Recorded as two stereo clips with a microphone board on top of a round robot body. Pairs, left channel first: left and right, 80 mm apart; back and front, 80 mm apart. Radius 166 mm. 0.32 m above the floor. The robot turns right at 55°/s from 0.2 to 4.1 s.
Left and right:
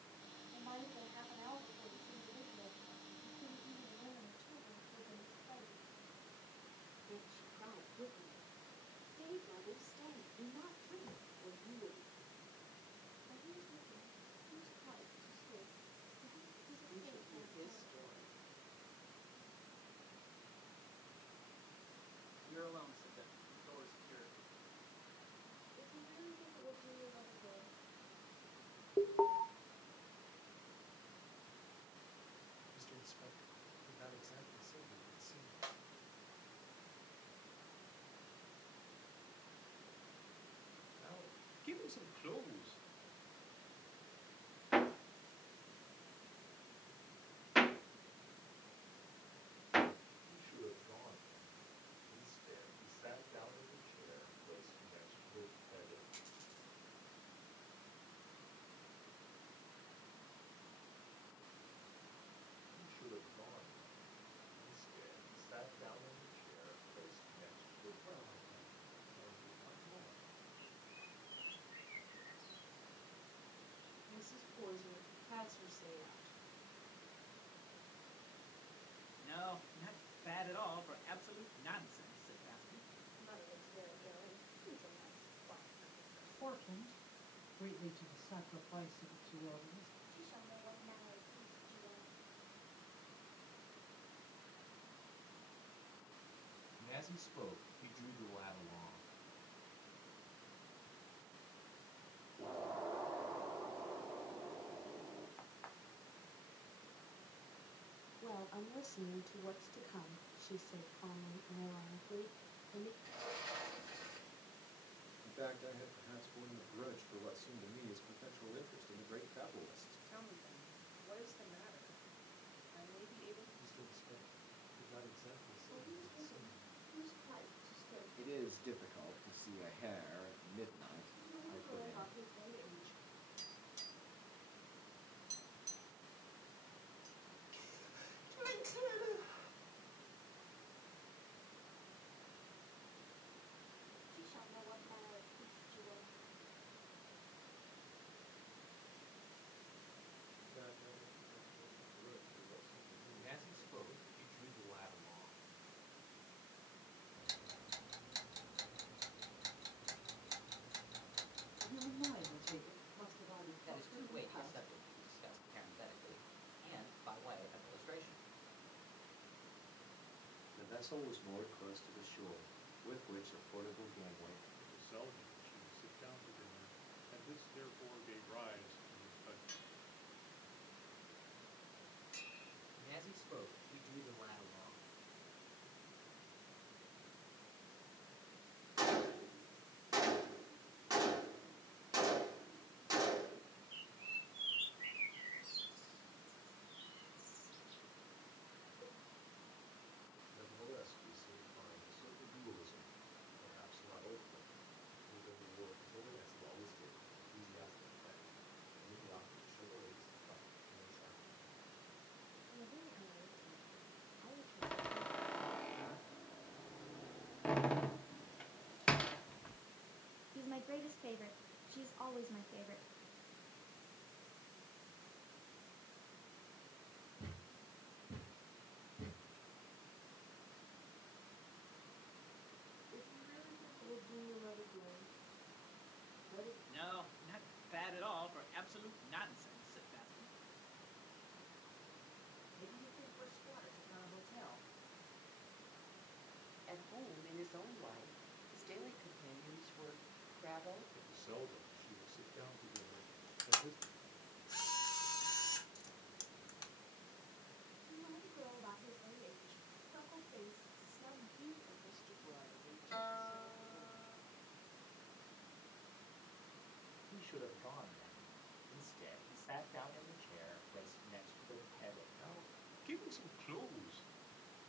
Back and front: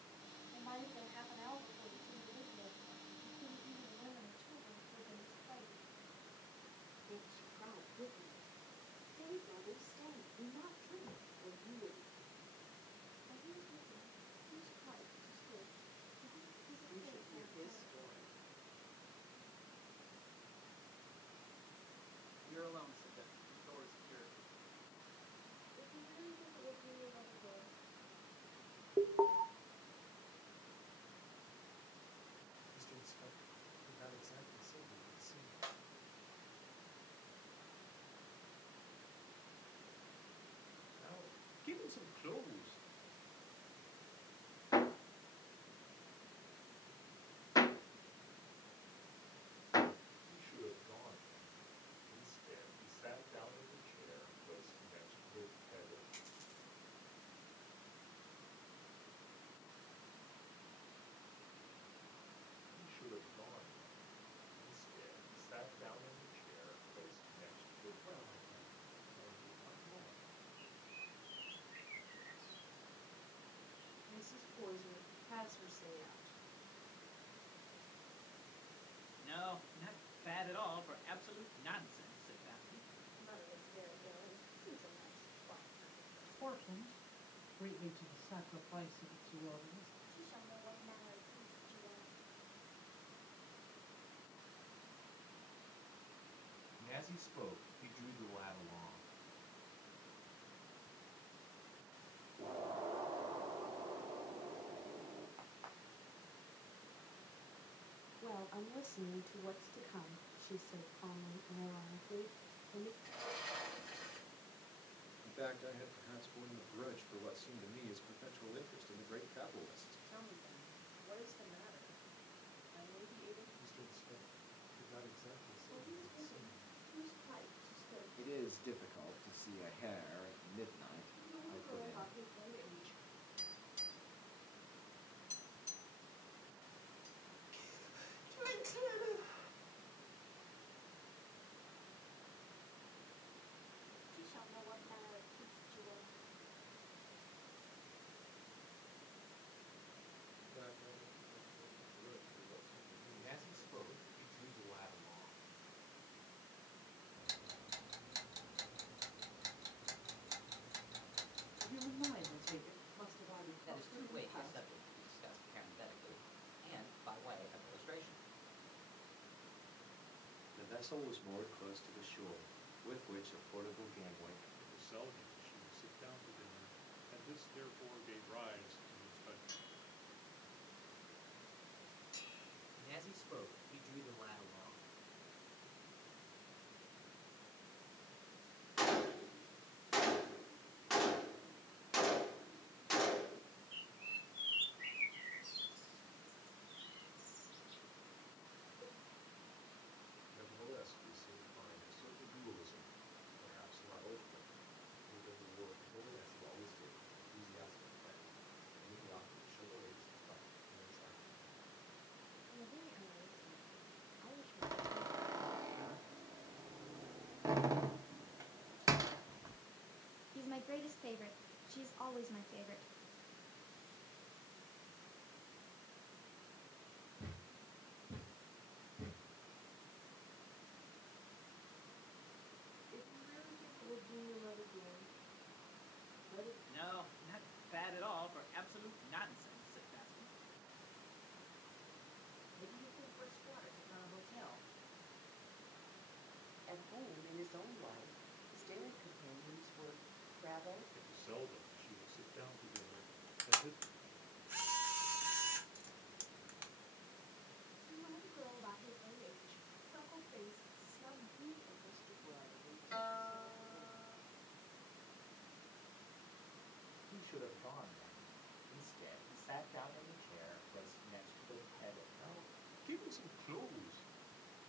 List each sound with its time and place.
0.5 s a woman speaking: 115° right, 1.6 m; by 5.7 s 80° left, 1.6 m
7.1 s a woman speaking: 50° right, 1.2 m
11.0 s a drawer: 130° left, 1.2 m
13.3 s a woman speaking: 65° right, 3 m
16.9 s a woman speaking: 50° right, 2.5 m
22.4 s a man speaking: 65° right, 2 m
25.8 s a woman speaking: 55° right, 2.5 m
29.0 s an alarm: 40° left, 0.8 m
32.7 s a man speaking: 175° left, 1.3 m
35.6 s breaking glass: 50° right, 1.3 m
41.0 s a man speaking: 155° left, 1.3 m
44.7 s hammering: straight behind, 0.6 m
50.3 s a man speaking: 85° right, 3.5 m
56.1 s a dropped coin: 100° right, 1.7 m
62.8 s a man speaking: 90° right, 1.7 m
68.0 s a man speaking: 65° right, 2 m
70.6 s a bird: 60° right, 3.5 m
74.1 s a woman speaking: 60° right, 3 m
79.2 s a man speaking: 115° left, 1.0 m
83.2 s a woman speaking: 125° right, 1.5 m
86.3 s a man speaking: 115° left, 1.5 m
90.1 s a woman speaking: 60° right, 2.5 m
96.8 s a man speaking: 120° left, 1.4 m
102.4 s an explosion: 30° right, 0.5 m
105.4 s a crack: 20° left, 0.5 m
108.2 s a woman speaking: 125° left, 1.2 m
113.0 s a sliding door: 85° right, 3 m
115.2 s a man speaking: 95° right, 1.2 m
120.1 s a woman speaking: 10° right, 1.2 m
123.6 s a man speaking: 100° right, 1.4 m
125.7 s a woman speaking: 65° right, 2 m
128.2 s a man speaking: 140° right, 0.9 m
131.2 s a woman speaking: 80° right, 2 m
133.4 s tapping: 65° right, 3 m
137.5 s a sneeze: 50° right, 2 m
144.1 s a woman speaking: 80° right, 3.5 m
150.4 s a man speaking: 70° right, 3 m
153.2 s a man speaking: 150° right, 1.4 m
157.2 s ticking: 45° right, 0.6 m
161.6 s a woman speaking: 75° right, 3 m
163.7 s a man speaking: 50° right, 1.9 m
170.6 s a man speaking: 100° left, 1.0 m
174.6 s a man speaking: 65° left, 0.9 m
179.5 s a bell: 160° left, 1.2 m
182.8 s a man speaking: 90° right, 2.5 m
188.8 s a gunshot: 95° right, 1.3 m
193.7 s a bird: 75° right, 2.5 m
198.8 s a cowbell: 110° left, 0.7 m
200.3 s a man speaking: 80° right, 3.5 m
205.8 s a man speaking: 100° right, 1.8 m
212.5 s a woman speaking: 80° right, 0.9 m
214.6 s a door slam: 15° left, 0.6 m
220.3 s a woman speaking: 115° right, 0.8 m
227.2 s a thud: 50° right, 2 m
232.9 s a woman speaking: 75° right, 1.8 m
236.7 s a man speaking: straight behind, 0.9 m
242.6 s a man speaking: 105° left, 1.2 m
246.7 s a woman speaking: 10° right, 1.2 m
250.9 s a man speaking: 70° right, 1.4 m
252.8 s a camera shutter: 60° left, 0.8 m
257.9 s a woman speaking: 75° right, 3 m
261.4 s a woman speaking: straight ahead, 0.9 m
262.9 s a guitar: 115° left, 1.1 m
267.1 s a man speaking: 145° left, 1.7 m
272.2 s a man speaking: 5° left, 1.1 m